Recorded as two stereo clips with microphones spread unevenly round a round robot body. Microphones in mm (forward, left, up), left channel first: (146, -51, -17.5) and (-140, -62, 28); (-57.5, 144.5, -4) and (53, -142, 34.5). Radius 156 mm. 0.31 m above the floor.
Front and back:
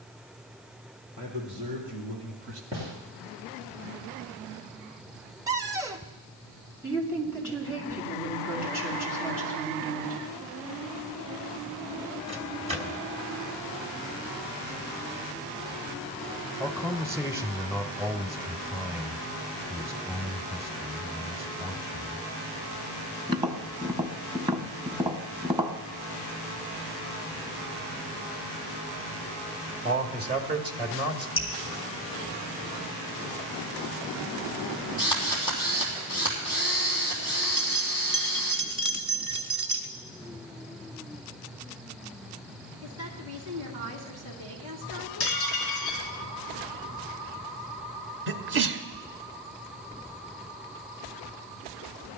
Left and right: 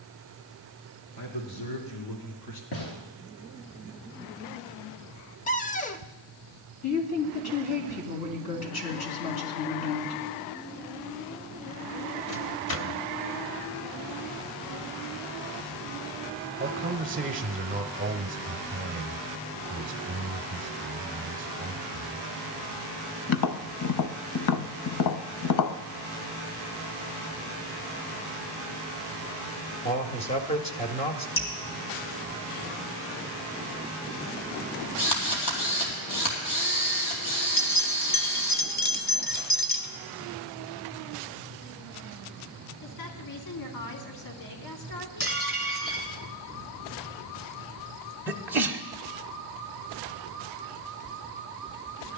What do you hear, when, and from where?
1.2 s a man speaking: 105° left, 4.5 m; by 2.6 s 130° left, 3 m
2.7 s a gunshot: 105° left, 4.5 m
5.5 s a cupboard door: 100° left, 0.6 m
6.8 s a woman speaking: 80° left, 3 m
12.3 s a microwave: 110° left, 1.0 m
16.6 s a man speaking: 85° right, 1.1 m
23.3 s tapping: 100° left, 0.8 m
29.8 s a man speaking: 110° left, 1.2 m
31.4 s dripping: 85° left, 2.5 m
35.0 s a drill: 80° left, 3.5 m
37.5 s keys jangling: 85° left, 1.0 m
42.8 s a woman speaking: 110° left, 2.5 m
45.2 s dishes clattering: 40° left, 2.5 m
48.3 s a sneeze: 160° right, 0.9 m